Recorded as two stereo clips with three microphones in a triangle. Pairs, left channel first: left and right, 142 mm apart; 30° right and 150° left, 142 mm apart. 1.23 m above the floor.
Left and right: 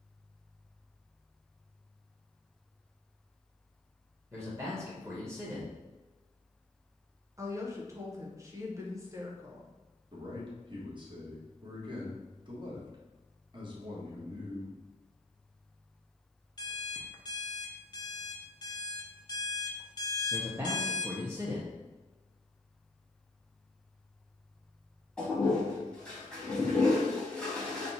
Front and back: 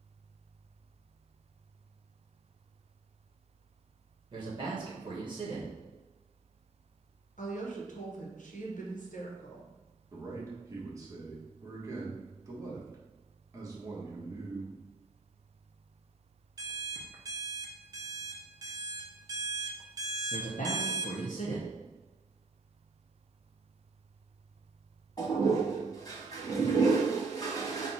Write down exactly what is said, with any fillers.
There's a basket for you to sit in. Alyosha told him she had been hysterical. The right, he would say, or again, the left, as one who knew. There's a basket for you to sit in.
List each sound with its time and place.
4.3 s a man speaking: 155° right, 1.5 m
7.4 s a woman speaking: 25° right, 0.9 m
10.1 s a man speaking: 145° right, 1.3 m
16.6 s an alarm clock: 115° left, 0.6 m
20.3 s a man speaking: 20° right, 0.6 m
25.2 s a toilet flushing: 10° left, 1.3 m